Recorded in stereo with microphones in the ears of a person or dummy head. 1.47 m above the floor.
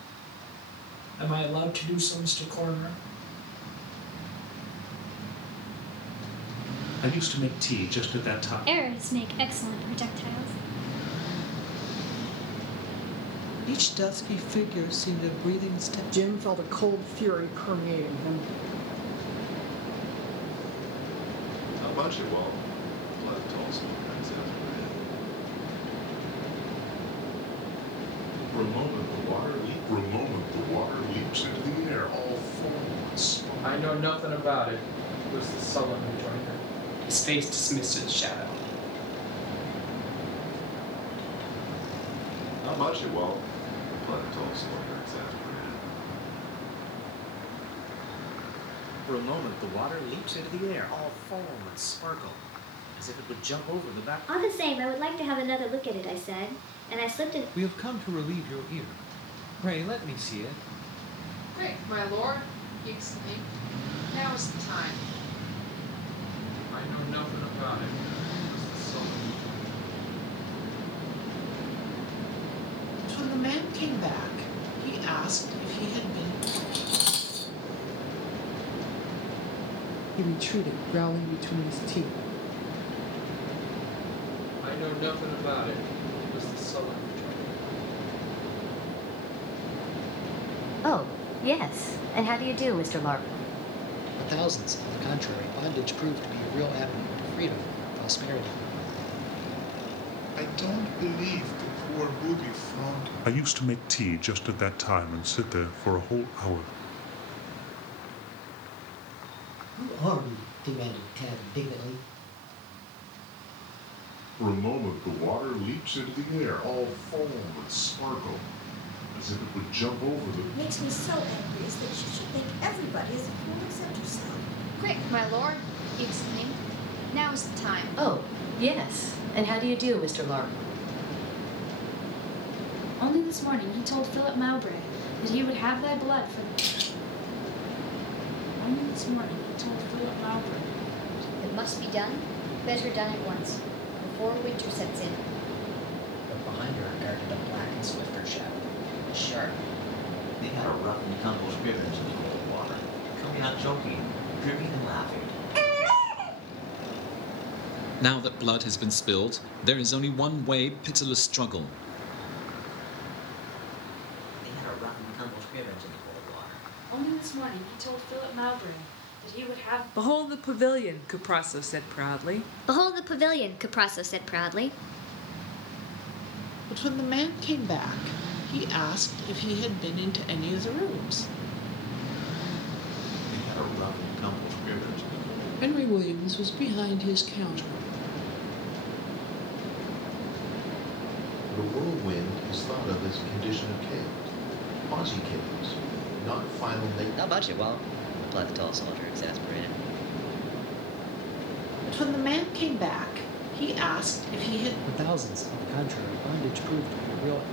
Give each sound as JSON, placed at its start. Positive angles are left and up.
{"t": 1.2, "sound": "a man speaking", "side_deg": 75, "distance_m": 3.5}
{"t": 7.0, "sound": "a man speaking", "side_deg": 70, "distance_m": 2.0}
{"t": 8.7, "sound": "a woman speaking", "side_deg": -30, "distance_m": 0.9}
{"t": 13.7, "sound": "a woman speaking", "side_deg": 85, "distance_m": 1.1}
{"t": 16.1, "sound": "a woman speaking", "side_deg": -55, "distance_m": 0.6}
{"t": 21.8, "sound": "a man speaking", "side_deg": 85, "distance_m": 2.5}
{"t": 28.5, "sound": "a man speaking", "side_deg": 75, "distance_m": 3.5}
{"t": 29.9, "sound": "a man speaking", "side_deg": 80, "distance_m": 3.5}
{"t": 33.6, "sound": "a woman speaking", "side_deg": 10, "distance_m": 2.5}
{"t": 37.1, "sound": "a man speaking", "side_deg": 0, "distance_m": 3.0}
{"t": 42.6, "sound": "a man speaking", "side_deg": 35, "distance_m": 2.5}
{"t": 49.1, "sound": "a man speaking", "side_deg": 50, "distance_m": 1.4}
{"t": 54.3, "sound": "a woman speaking", "side_deg": -10, "distance_m": 3.0}
{"t": 57.5, "sound": "a man speaking", "side_deg": 10, "distance_m": 1.0}
{"t": 61.5, "sound": "a woman speaking", "side_deg": 60, "distance_m": 2.5}
{"t": 66.7, "sound": "a woman speaking", "side_deg": 75, "distance_m": 7.0}
{"t": 73.0, "sound": "a woman speaking", "side_deg": 70, "distance_m": 3.5}
{"t": 76.4, "sound": "cutlery clinking", "side_deg": 35, "distance_m": 0.8}
{"t": 80.2, "sound": "a woman speaking", "side_deg": 45, "distance_m": 0.5}
{"t": 84.6, "sound": "a woman speaking", "side_deg": 50, "distance_m": 3.5}
{"t": 90.8, "sound": "a woman speaking", "side_deg": 15, "distance_m": 0.9}
{"t": 94.2, "sound": "a man speaking", "side_deg": 50, "distance_m": 1.0}
{"t": 100.4, "sound": "a man speaking", "side_deg": 50, "distance_m": 2.0}
{"t": 103.2, "sound": "a man speaking", "side_deg": 75, "distance_m": 0.6}
{"t": 109.8, "sound": "a man speaking", "side_deg": 45, "distance_m": 2.5}
{"t": 114.4, "sound": "a man speaking", "side_deg": 50, "distance_m": 1.7}
{"t": 120.5, "sound": "a woman speaking", "side_deg": 65, "distance_m": 2.5}
{"t": 124.8, "sound": "a woman speaking", "side_deg": -50, "distance_m": 0.7}
{"t": 128.0, "sound": "a woman speaking", "side_deg": -10, "distance_m": 2.0}
{"t": 133.0, "sound": "a woman speaking", "side_deg": 75, "distance_m": 1.8}
{"t": 136.6, "sound": "a camera shutter", "side_deg": 35, "distance_m": 2.5}
{"t": 138.6, "sound": "a woman speaking", "side_deg": 70, "distance_m": 2.0}
{"t": 141.4, "sound": "a woman speaking", "side_deg": -15, "distance_m": 2.0}
{"t": 146.3, "sound": "a man speaking", "side_deg": 25, "distance_m": 3.5}
{"t": 150.4, "sound": "a man speaking", "side_deg": 85, "distance_m": 3.0}
{"t": 155.6, "sound": "a baby crying", "side_deg": -30, "distance_m": 1.5}
{"t": 158.0, "sound": "a man speaking", "side_deg": 55, "distance_m": 0.6}
{"t": 164.4, "sound": "a man speaking", "side_deg": 85, "distance_m": 3.0}
{"t": 166.9, "sound": "a woman speaking", "side_deg": 75, "distance_m": 5.5}
{"t": 170.0, "sound": "a woman speaking", "side_deg": 55, "distance_m": 0.8}
{"t": 172.7, "sound": "a woman speaking", "side_deg": 50, "distance_m": 0.7}
{"t": 176.7, "sound": "a woman speaking", "side_deg": 30, "distance_m": 0.9}
{"t": 183.3, "sound": "a man speaking", "side_deg": 65, "distance_m": 2.0}
{"t": 185.6, "sound": "a woman speaking", "side_deg": 50, "distance_m": 1.4}
{"t": 191.5, "sound": "a man speaking", "side_deg": -5, "distance_m": 2.0}
{"t": 197.2, "sound": "a man speaking", "side_deg": -45, "distance_m": 0.9}
{"t": 201.9, "sound": "a woman speaking", "side_deg": 5, "distance_m": 2.5}
{"t": 204.9, "sound": "a man speaking", "side_deg": -45, "distance_m": 0.6}